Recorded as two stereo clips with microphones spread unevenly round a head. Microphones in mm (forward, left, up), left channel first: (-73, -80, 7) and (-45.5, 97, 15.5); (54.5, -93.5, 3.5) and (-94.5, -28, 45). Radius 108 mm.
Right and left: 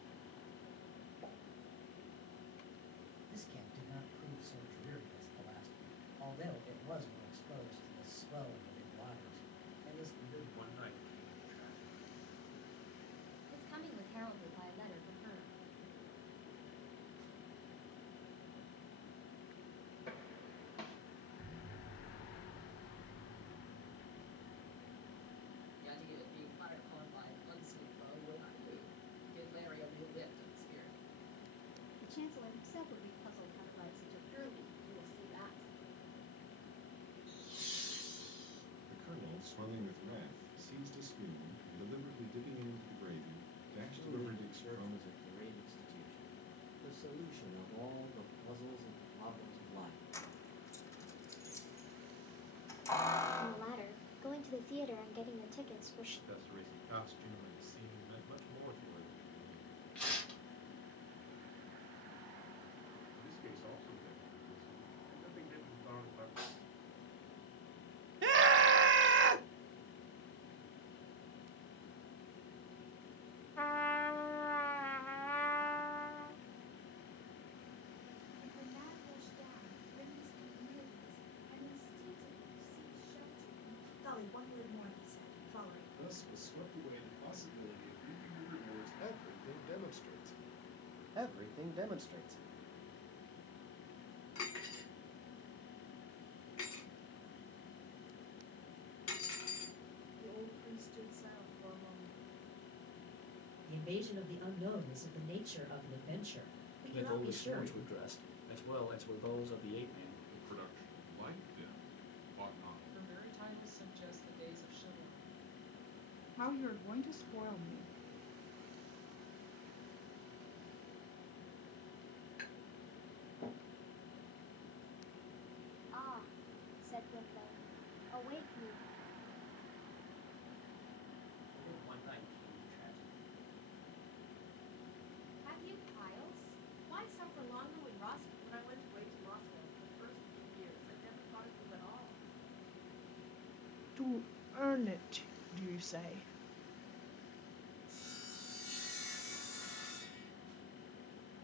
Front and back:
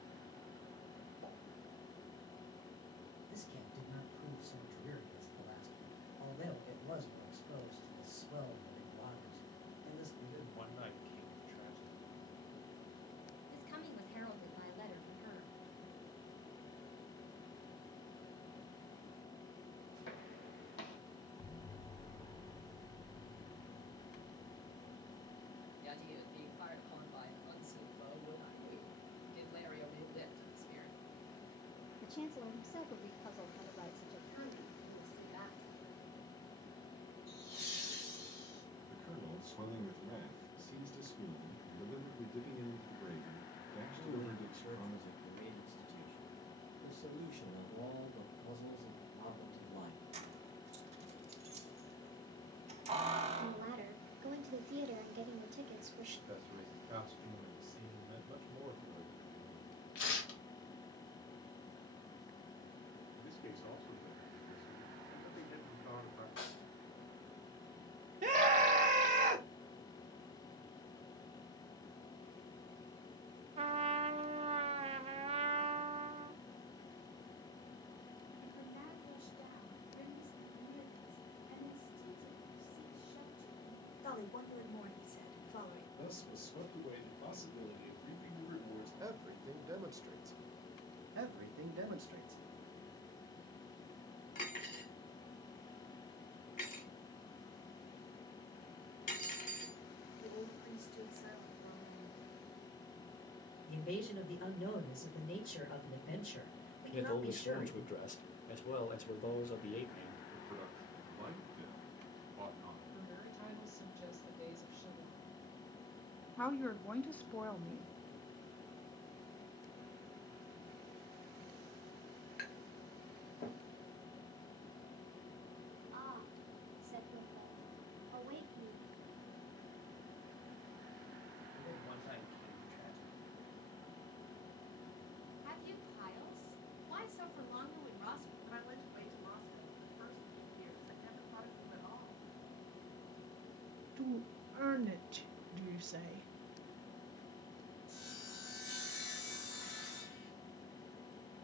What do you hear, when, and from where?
1.2 s a pop: 10° right, 1.8 m
3.3 s a man speaking: 10° right, 3.5 m
10.2 s a man speaking: 65° right, 1.5 m
13.5 s a woman speaking: 10° right, 1.1 m
20.1 s footsteps: 25° right, 2.5 m
21.4 s an explosion: 20° left, 0.6 m
25.8 s a man speaking: 50° right, 2 m
32.0 s a woman speaking: 80° right, 0.6 m
34.3 s a woman speaking: 20° right, 4 m
37.3 s laughter: 40° right, 3 m
38.9 s a man speaking: 50° left, 1.1 m
44.0 s a man speaking: 55° right, 3 m
50.1 s keys jangling: 175° right, 0.7 m
53.4 s a woman speaking: straight behind, 1.0 m
56.3 s a man speaking: 80° left, 1.5 m
60.0 s tearing paper: 10° right, 1.3 m
63.2 s a man speaking: 15° right, 4 m
66.4 s a snare drum: 15° right, 3.5 m
68.2 s a scream: 95° left, 0.8 m
73.6 s a trumpet: 160° right, 0.6 m
78.4 s a woman speaking: 5° left, 1.0 m
84.0 s a woman speaking: 55° right, 1.6 m
86.0 s a man speaking: 45° right, 2.5 m
89.0 s a man speaking: 125° right, 0.8 m
91.2 s a man speaking: 155° left, 0.6 m
94.3 s cutlery clinking: 60° right, 2 m
100.2 s a woman speaking: straight ahead, 2.5 m
103.7 s a man speaking: 20° left, 1.9 m
106.9 s a man speaking: 65° right, 1.2 m
110.3 s a man speaking: 75° left, 1.4 m
112.9 s a woman speaking: 50° left, 1.7 m
116.4 s a woman speaking: 90° right, 0.6 m
122.4 s tapping: 45° right, 1.5 m
125.9 s a woman speaking: 175° right, 0.8 m
131.5 s a man speaking: 45° right, 2.5 m
135.4 s a woman speaking: 20° right, 1.5 m
138.4 s a woman speaking: 10° right, 2.5 m
144.0 s a woman speaking: 170° left, 0.5 m
147.9 s sawing: 20° right, 1.7 m